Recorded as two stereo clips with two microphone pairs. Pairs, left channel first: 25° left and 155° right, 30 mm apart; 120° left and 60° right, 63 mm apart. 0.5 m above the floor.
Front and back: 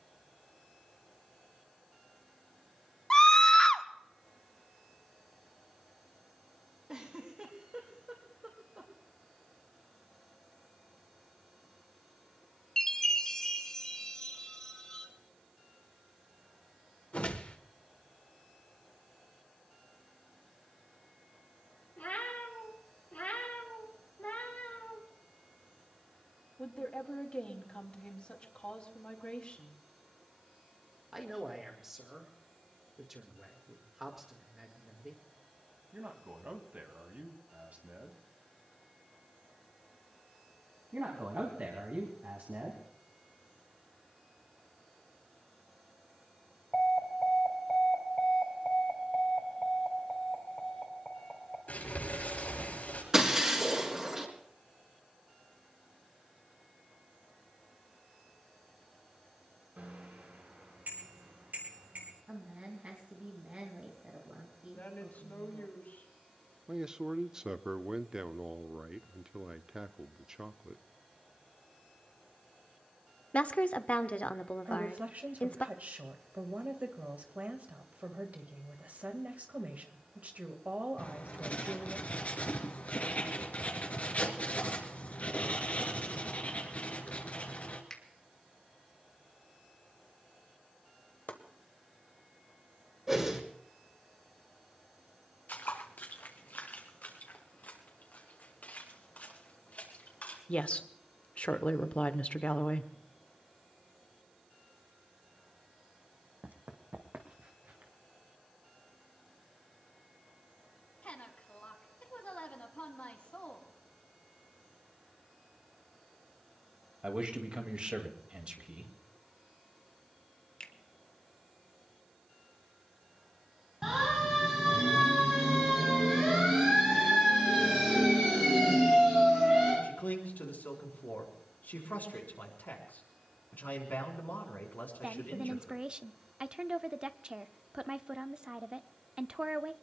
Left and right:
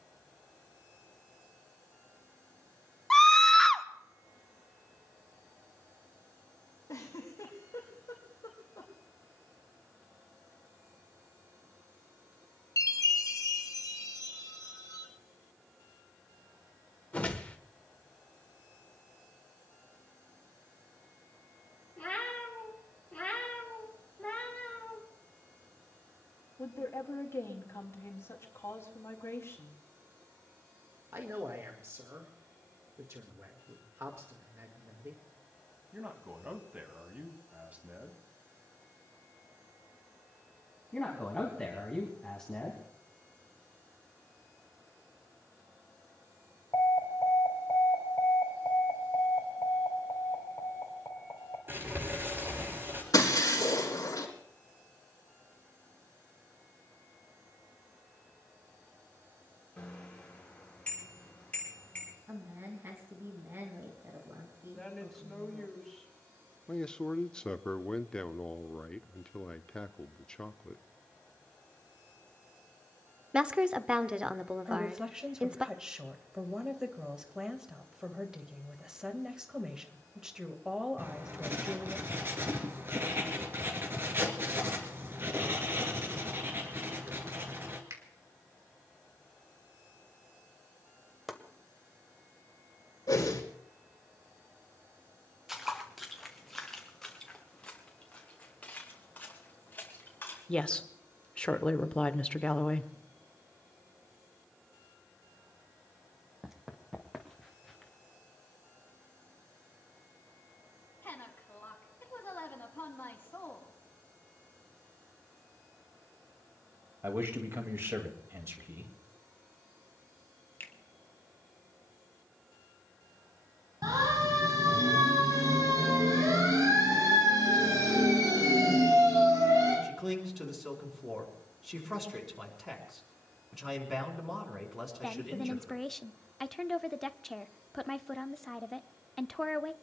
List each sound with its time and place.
3.1 s a scream: 50° left, 0.8 m
6.9 s a giggle: 145° left, 5 m
12.8 s a chime: 95° left, 2 m
17.1 s a whoosh: 55° left, 1.5 m
22.0 s a cat meowing: 45° left, 3.5 m
26.6 s a woman speaking: 75° left, 3.5 m
31.1 s a man speaking: 85° right, 1.9 m
35.9 s a man speaking: 130° right, 3 m
40.9 s a man speaking: 165° right, 3 m
46.7 s an alarm: 85° left, 3.5 m
51.7 s crumpling: 10° right, 8.5 m
53.1 s breaking glass: 135° left, 4.5 m
59.8 s a bicycle bell: 175° right, 8 m
62.3 s a woman speaking: 110° right, 3.5 m
64.7 s a woman speaking: 30° left, 5 m
66.7 s a man speaking: 175° left, 0.7 m
73.3 s a woman speaking: 5° left, 1.1 m
74.7 s a woman speaking: 140° right, 2.5 m
81.0 s writing: 10° right, 2.5 m
87.9 s a finger snap: 40° right, 2.5 m
91.3 s chopping: 25° left, 1.8 m
93.1 s a whoosh: 130° left, 5 m
95.5 s footsteps: 20° left, 2.5 m; by 100.4 s 60° left, 4.5 m
100.5 s a woman speaking: 50° left, 1.3 m
106.4 s running footsteps: 145° right, 1.5 m; by 107.9 s 160° right, 3.5 m
111.0 s a woman speaking: 60° left, 3.5 m
117.0 s a man speaking: 110° right, 2.5 m
120.6 s a finger snap: 70° left, 1.6 m
123.8 s a siren: 80° right, 9 m; by 129.7 s 90° right, 15 m
129.8 s a man speaking: 25° left, 5 m
135.0 s a woman speaking: 165° right, 0.7 m